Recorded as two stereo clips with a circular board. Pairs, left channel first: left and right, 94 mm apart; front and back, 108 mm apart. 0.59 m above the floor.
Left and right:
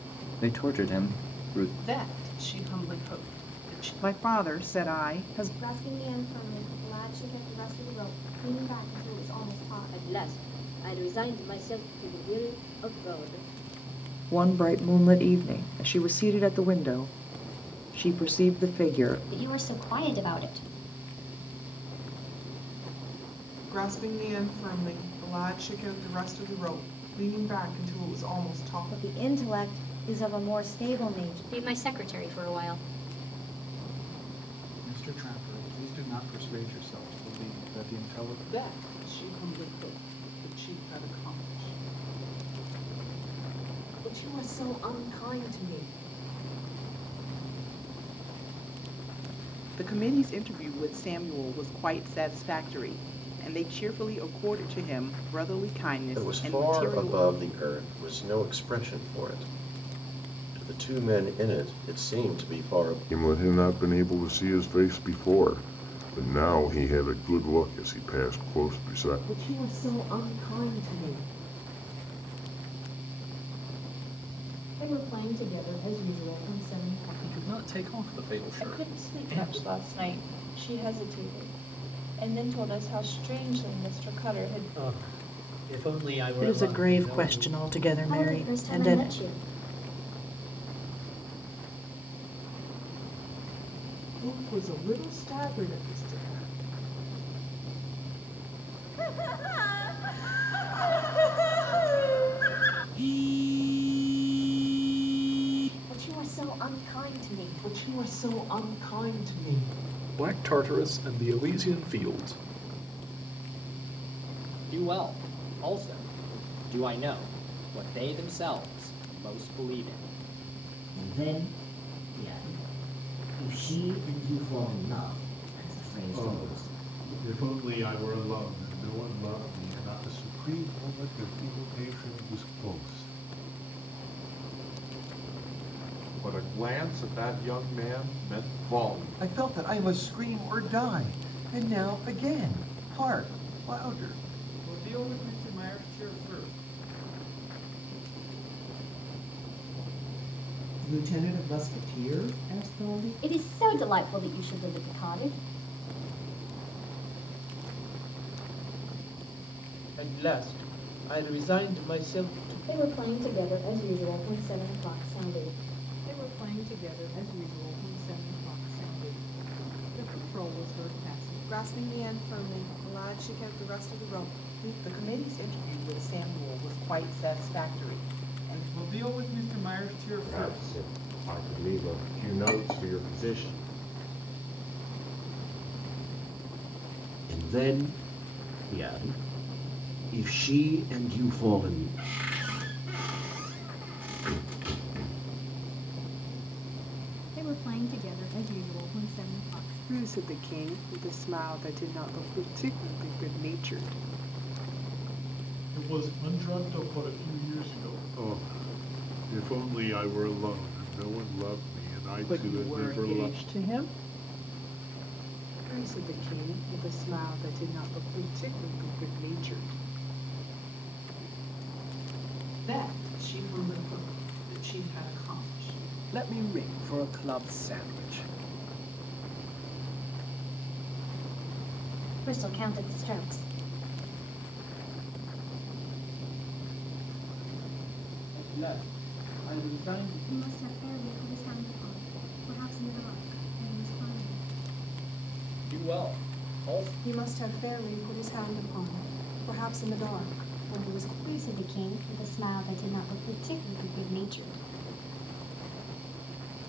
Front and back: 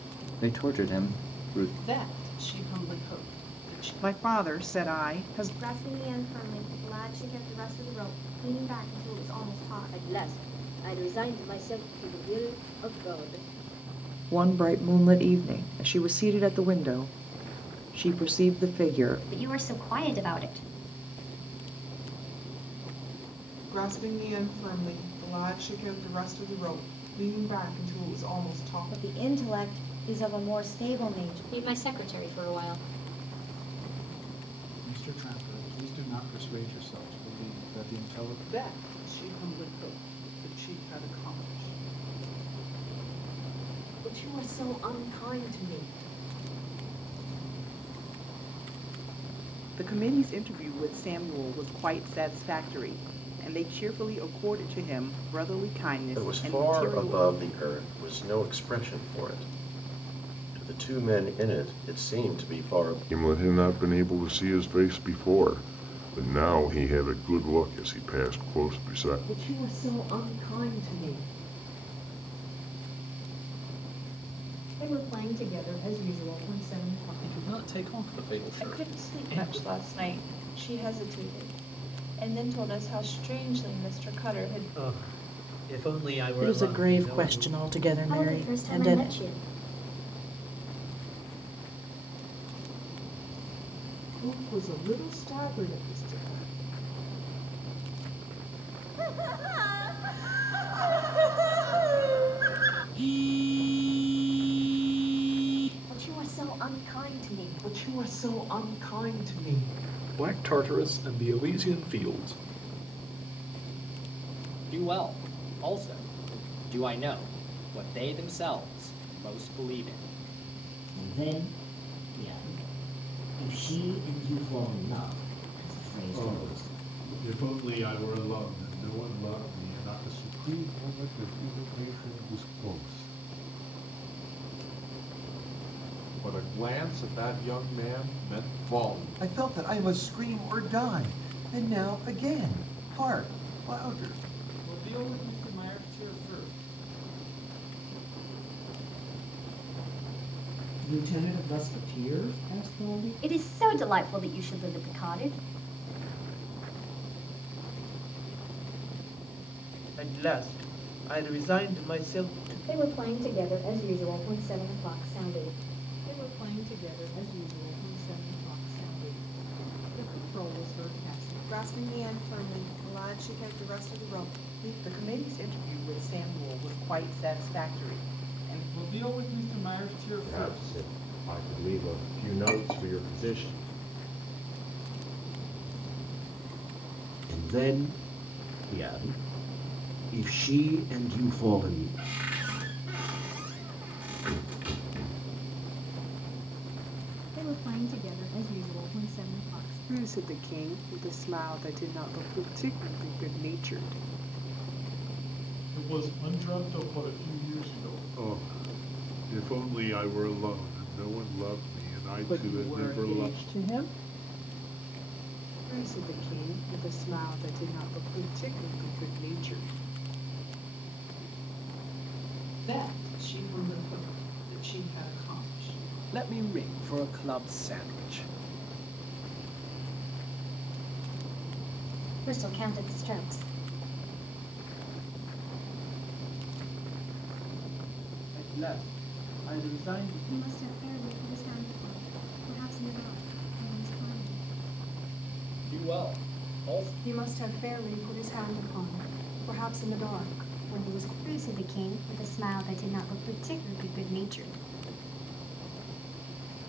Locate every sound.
0.4 s a man speaking: 40° left, 0.9 m
1.8 s a woman speaking: 5° left, 3 m
4.0 s a woman speaking: 75° left, 0.8 m
5.6 s a woman speaking: 85° left, 1.5 m
9.9 s a woman speaking: 45° left, 1.8 m
14.3 s a woman speaking: 130° left, 0.6 m
19.3 s a woman speaking: 75° left, 2.0 m
23.7 s a woman speaking: straight ahead, 4.5 m
28.9 s a woman speaking: 25° left, 2 m
31.5 s a woman speaking: 10° right, 2 m
34.8 s a man speaking: 15° right, 4 m
38.5 s a woman speaking: 55° left, 1.8 m
44.0 s a woman speaking: 40° left, 3 m
49.8 s a woman speaking: 155° left, 0.6 m
56.1 s a man speaking: 75° right, 2 m
63.1 s a man speaking: 110° left, 0.7 m
69.3 s a woman speaking: 15° left, 5.5 m
74.8 s a woman speaking: 50° left, 4 m
77.2 s a man speaking: 40° right, 2.5 m
78.6 s a woman speaking: 85° right, 2.5 m
84.8 s a man speaking: 90° right, 3 m
86.4 s a woman speaking: 145° left, 0.7 m
88.1 s a woman speaking: 45° left, 4 m
94.2 s a woman speaking: 15° right, 4.5 m
99.0 s laughter: 135° left, 0.7 m
103.0 s a phone buzzing: 20° right, 4.5 m
105.9 s a woman speaking: 35° left, 3 m
107.6 s a woman speaking: 50° left, 4 m
110.2 s a man speaking: 105° right, 1.4 m
114.7 s a man speaking: 85° right, 2.5 m
121.0 s a man speaking: 25° right, 7.5 m
126.1 s a man speaking: 35° right, 4.5 m
130.1 s a man speaking: 155° right, 0.9 m
136.2 s a man speaking: 15° right, 4 m
139.2 s a man speaking: 115° right, 2.5 m
144.7 s a man speaking: 15° right, 7 m
150.8 s a woman speaking: 45° right, 9.5 m
153.2 s a woman speaking: 85° left, 1.2 m
160.0 s a woman speaking: 65° left, 2.0 m
162.7 s a woman speaking: 50° left, 3 m
166.1 s a woman speaking: 15° right, 4 m
171.5 s a woman speaking: 30° left, 2.5 m
174.8 s a woman speaking: 35° left, 3.5 m
178.7 s a man speaking: 45° right, 7.5 m
180.2 s a man speaking: 5° left, 4.5 m
182.5 s a clink: 40° left, 1.6 m
187.3 s a man speaking: 130° right, 1.0 m
192.0 s a cupboard door: 125° right, 1.2 m
197.4 s a woman speaking: 145° left, 1.2 m
199.9 s a woman speaking: 130° right, 0.8 m
205.7 s a man speaking: 45° right, 7 m
208.2 s a man speaking: 130° right, 1.1 m
212.3 s a woman speaking: 10° right, 1.1 m
215.7 s a woman speaking: 50° right, 2.5 m
222.6 s a woman speaking: 35° right, 10 m
226.1 s a man speaking: 105° right, 0.8 m
232.3 s a woman speaking: 20° left, 3.5 m
238.3 s a woman speaking: 60° left, 3.5 m
240.3 s a woman speaking: 10° left, 7.5 m
245.7 s a man speaking: straight ahead, 9.5 m
247.0 s a woman speaking: 40° left, 3.5 m
251.2 s a woman speaking: 60° left, 4 m